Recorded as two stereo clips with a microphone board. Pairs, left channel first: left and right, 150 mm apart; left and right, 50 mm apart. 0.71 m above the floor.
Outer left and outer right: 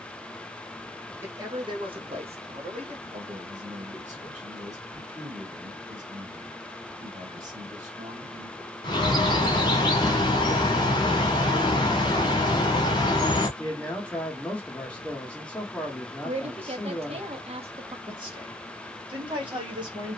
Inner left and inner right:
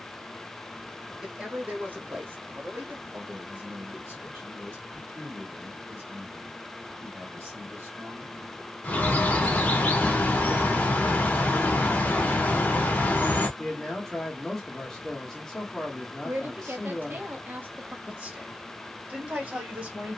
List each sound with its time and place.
1.2 s a man speaking: 15° right (ahead or behind), 0.6 m; by 3.0 s 45° right (ahead or behind), 1.2 m
3.1 s a man speaking: 55° right (ahead or behind), 1.5 m
8.8 s a bird: 30° left (ahead or behind), 0.7 m
13.6 s a man speaking: 10° left (ahead or behind), 0.9 m
16.2 s a woman speaking: 40° right (ahead or behind), 0.6 m
18.1 s a woman speaking: 30° right (ahead or behind), 1.4 m